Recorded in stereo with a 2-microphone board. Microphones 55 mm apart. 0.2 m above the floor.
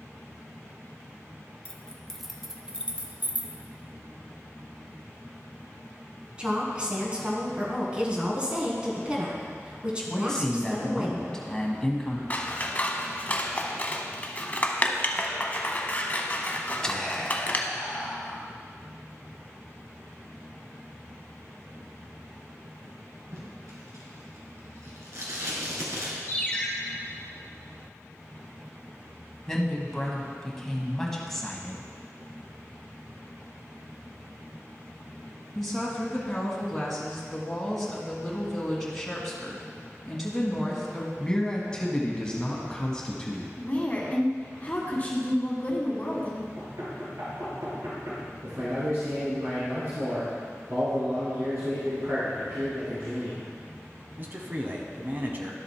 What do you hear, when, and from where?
1.6 s keys jangling: 25° left (ahead or behind), 0.8 m; by 3.5 s 40° right (ahead or behind), 0.9 m
6.4 s a woman speaking: 20° right (ahead or behind), 2.0 m
10.1 s a man speaking: 15° left (ahead or behind), 1.2 m
12.3 s scissors: 30° left (ahead or behind), 0.7 m
16.8 s whispering: 10° left (ahead or behind), 1.0 m
23.3 s tape being pulled: 65° right (ahead or behind), 2.5 m
26.3 s a ringtone: 25° left (ahead or behind), 1.7 m
29.5 s a woman speaking: 10° left (ahead or behind), 1.3 m
35.5 s a woman speaking: 10° left (ahead or behind), 1.5 m
41.2 s a man speaking: 15° left (ahead or behind), 1.2 m
43.6 s a woman speaking: 30° left (ahead or behind), 1.6 m
46.6 s knocking: 70° right (ahead or behind), 3 m
48.4 s a man speaking: 60° right (ahead or behind), 2.5 m
54.2 s a man speaking: 35° right (ahead or behind), 1.2 m